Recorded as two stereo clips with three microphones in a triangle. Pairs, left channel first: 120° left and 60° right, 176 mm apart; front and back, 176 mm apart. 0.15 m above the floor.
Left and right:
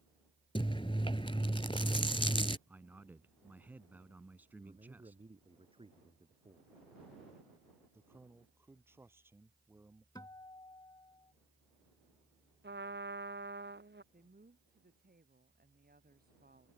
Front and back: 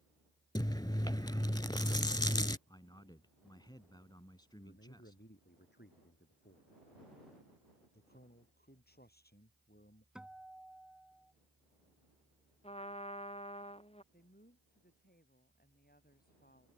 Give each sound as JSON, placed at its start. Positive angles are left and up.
{"t": 0.6, "sound": "chewing", "azimuth_deg": 65}
{"t": 2.7, "sound": "a man speaking", "azimuth_deg": 5}
{"t": 4.6, "sound": "a man speaking", "azimuth_deg": 0}
{"t": 7.9, "sound": "a man speaking", "azimuth_deg": 15}
{"t": 10.2, "sound": "a guitar", "azimuth_deg": 100}
{"t": 12.6, "sound": "a trumpet", "azimuth_deg": -55}
{"t": 14.1, "sound": "a woman speaking", "azimuth_deg": -30}